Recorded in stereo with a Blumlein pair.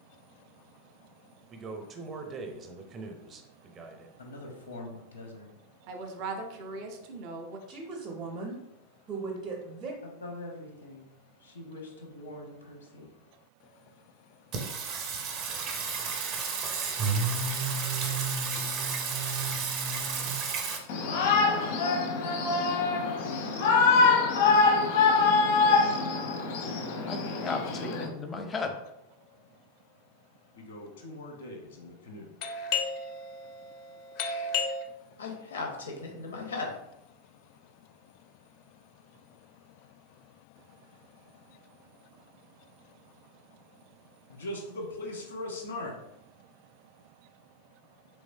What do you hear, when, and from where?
1.5 s a man speaking: 25° right, 0.6 m
4.2 s a man speaking: 70° left, 0.9 m
5.9 s a woman speaking: 45° right, 0.6 m
7.7 s a woman speaking: 30° right, 0.6 m
10.0 s a woman speaking: 70° left, 1.0 m
14.5 s singing: 40° right, 0.7 m
20.9 s a shout: 50° left, 0.7 m
27.1 s a man speaking: 15° left, 0.6 m
30.6 s a man speaking: 65° left, 1.0 m
32.4 s a doorbell: 40° left, 0.5 m
35.2 s a man speaking: 65° left, 0.8 m
44.3 s a man speaking: 65° left, 1.1 m